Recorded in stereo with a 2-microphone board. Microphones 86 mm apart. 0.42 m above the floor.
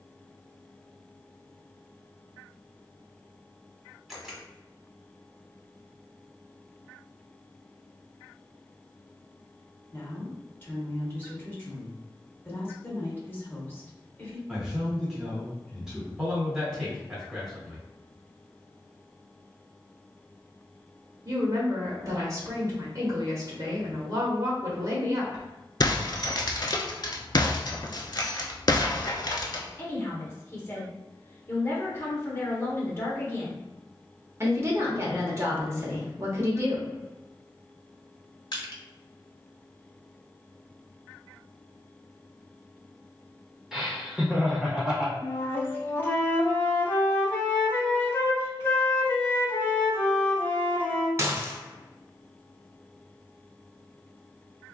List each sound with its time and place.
4.1 s a camera shutter: centre (ahead or behind), 1.2 m
9.9 s a woman speaking: 30° left (ahead or behind), 1.1 m
14.5 s a man speaking: 5° right (ahead or behind), 0.9 m
16.2 s a man speaking: centre (ahead or behind), 1.7 m
21.2 s a woman speaking: 40° right (ahead or behind), 1.4 m
25.8 s breaking glass: 55° left (ahead or behind), 0.5 m
29.8 s a woman speaking: 30° left (ahead or behind), 1.0 m
34.4 s a woman speaking: 35° right (ahead or behind), 0.8 m
38.5 s crushing: 55° left (ahead or behind), 0.8 m
43.7 s laughter: 5° right (ahead or behind), 1.1 m
45.2 s a flute: 25° left (ahead or behind), 0.6 m
51.2 s dishes clattering: 35° right (ahead or behind), 0.6 m